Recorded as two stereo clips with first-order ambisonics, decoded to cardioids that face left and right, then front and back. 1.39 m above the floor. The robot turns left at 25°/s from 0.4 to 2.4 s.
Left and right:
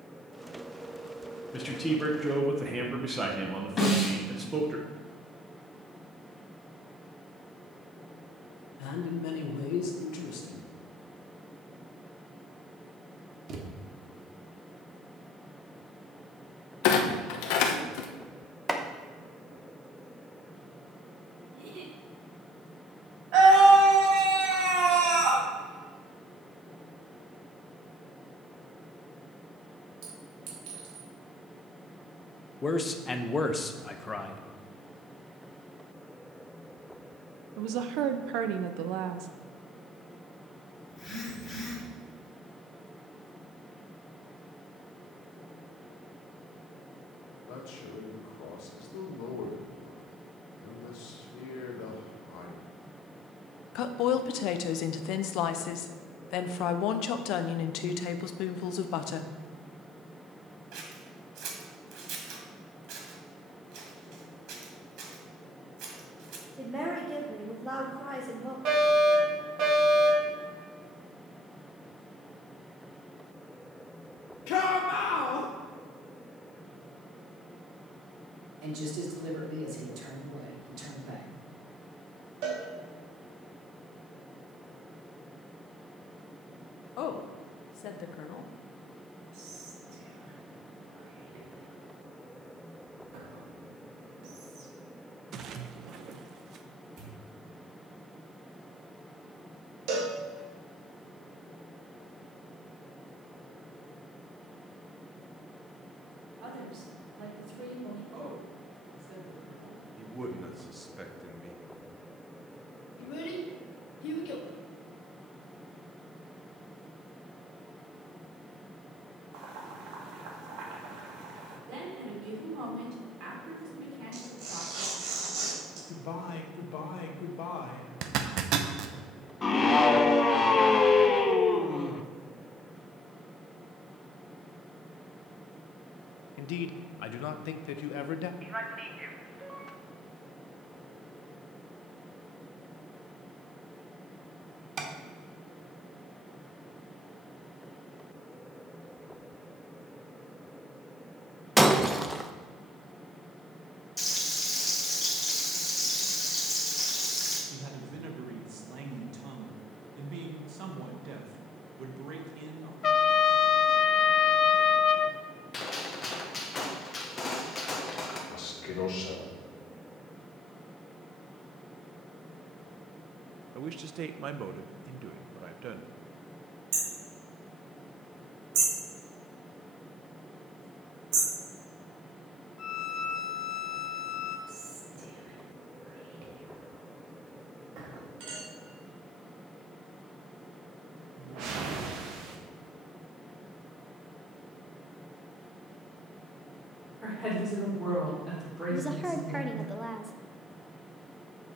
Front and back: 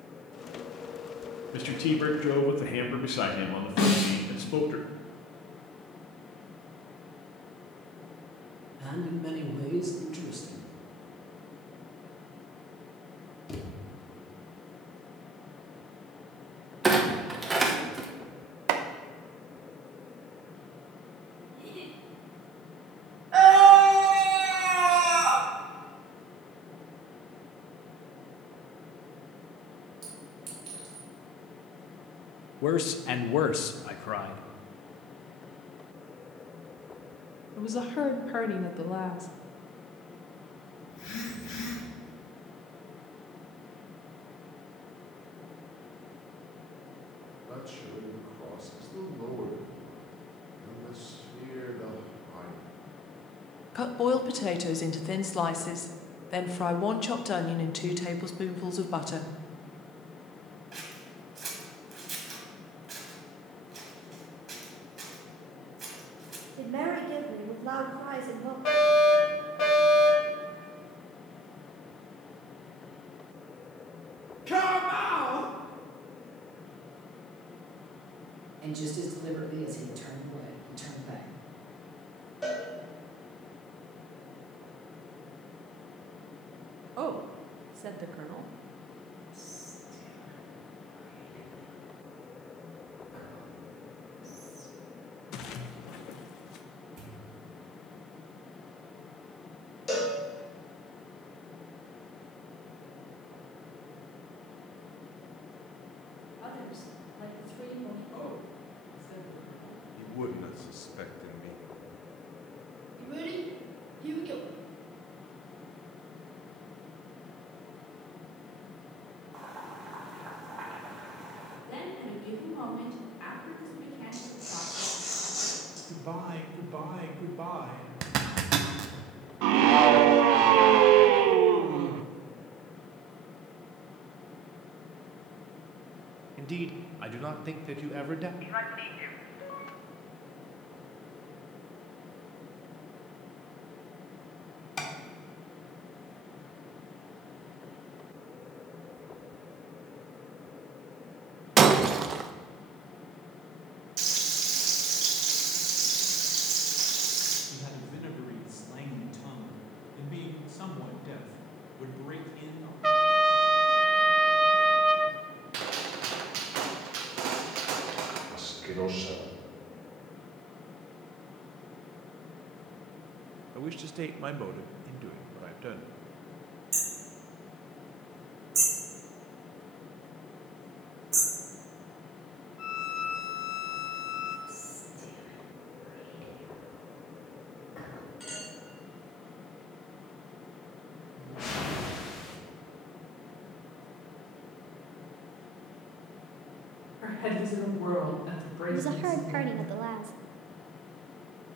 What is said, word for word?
Mister T-Brick drove with the hamper beside him on the front seat and spoke to her. And in many ways interesting. Worse and worse, I cried. It was a hard parting at the last. That showing the cross is the lower, and the sphere the higher. Cut boiled potatoes into thin slices, then fry one chopped onion in two tablespoonfuls of butter. Did Mary give me with loud cries and hope? Come out! And just as deliberately as he turned away, he turned back. Oh, said the colonel. Like the three more. Oh, he wouldn't have suspected me. You ready? Here we go. Then, in a given moment, after this mechanical process. Goodbye, goodbye, goodbye. Indeed, I do not think that you ever doubt. He'd like to meet you. He had a vinegary, slangy tongue, and being somewhat deaf, would break in on I wish to state my motive in doing what I've done. Our head is in a whirl at the brazen. It was a hard parting at the last.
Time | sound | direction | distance
1.5 | a man speaking | 10° left | 0.9 m
3.8 | a snare drum | 20° left | 3.5 m
8.8 | a man speaking | 80° left | 1.3 m
13.5 | a thud | 55° right | 1.1 m
16.8 | a clunk | 100° left | 1.0 m
18.7 | chopping | 175° right | 0.7 m
21.5 | a giggle | 85° right | 4 m
23.3 | a scream | 125° right | 4 m
30.0 | a clink | 120° right | 3 m
32.6 | a man speaking | 20° left | 0.7 m
37.6 | a woman speaking | 60° right | 0.7 m
40.9 | a phone buzzing | 10° left | 4 m
47.5 | a man speaking | 80° left | 1.9 m
53.8 | a woman speaking | 60° left | 0.7 m
60.7 | scissors | 110° right | 2 m
66.6 | a woman speaking | 170° right | 1.0 m
68.7 | a fire alarm | 50° right | 3.5 m
74.5 | a shout | 65° left | 2.0 m
78.6 | a man speaking | 125° right | 3 m
82.4 | a cowbell | 80° right | 3 m
87.0 | a woman speaking | 130° left | 0.8 m
89.3 | whispering | 70° right | 2.5 m
95.3 | a splash | 35° right | 0.7 m
97.0 | a pop | 135° right | 3.5 m
99.9 | a cowbell | 70° right | 2.5 m
106.4 | a woman speaking | 50° right | 4 m
108.1 | a woman speaking | 40° right | 3.5 m
110.0 | a man speaking | 5° right | 0.9 m
113.0 | a child speaking | 115° left | 1.7 m
119.3 | boiling | 105° right | 2 m
121.7 | a woman speaking | 45° right | 3.5 m
124.1 | tearing paper | 65° right | 3.5 m
125.9 | a man speaking | 120° left | 1.4 m
128.0 | a zipper | 135° right | 0.7 m
129.4 | a scream | 160° left | 0.7 m
136.4 | a man speaking | 95° left | 0.7 m
138.4 | a man speaking | 10° right | 1.2 m
144.8 | tapping | 50° right | 1.2 m
151.6 | breaking glass | 175° right | 0.5 m
154.0 | frying | straight behind | 2.0 m
157.5 | a man speaking | 45° right | 1.2 m
162.8 | a trumpet | 100° left | 0.6 m
165.5 | a gunshot | 160° left | 1.2 m
168.3 | a man speaking | 120° left | 1.8 m
173.6 | a man speaking | 135° right | 0.5 m
176.7 | hammering | 110° right | 3.5 m
182.6 | a violin | 30° left | 1.9 m
184.5 | whispering | 50° right | 2 m
188.2 | a clink | 80° right | 3.5 m
191.2 | a whoosh | 50° right | 1.3 m
197.0 | a woman speaking | 5° right | 4 m
198.7 | a woman speaking | straight behind | 0.6 m